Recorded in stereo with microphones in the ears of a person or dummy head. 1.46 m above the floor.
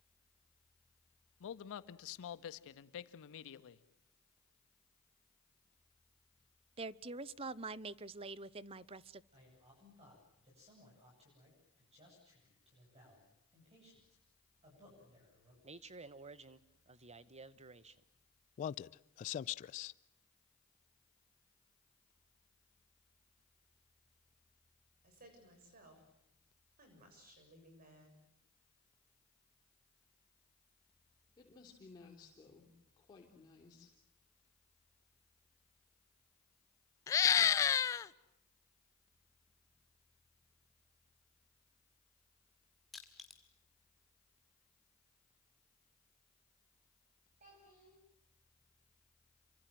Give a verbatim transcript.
Mold them up into small biscuit and bake them immediately. Their dearest love my makers laid within my breast of... I have often thought that someone ought to write a just tribute to their valor and patience, a book of their heroic... Nature and origin of the idea of duration. Wanted, a sempstress. I said to myself, I must surely be mad. It must be nice, though. Quite nice.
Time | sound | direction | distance
1.4 | a man speaking | 70° left (ahead or behind) | 1.7 m
6.8 | a woman speaking | 35° right (ahead or behind) | 0.8 m
9.3 | a man speaking | 30° right (ahead or behind) | 9.5 m
15.6 | a man speaking | 30° right (ahead or behind) | 1.0 m
18.6 | a man speaking | 40° left (ahead or behind) | 0.6 m
25.0 | a woman speaking | 45° right (ahead or behind) | 6.5 m
31.4 | a woman speaking | 20° left (ahead or behind) | 3.5 m
37.1 | a scream | 15° left (ahead or behind) | 1.1 m
42.9 | crushing | 5° left (ahead or behind) | 1.6 m
47.4 | a child speaking | 45° right (ahead or behind) | 7 m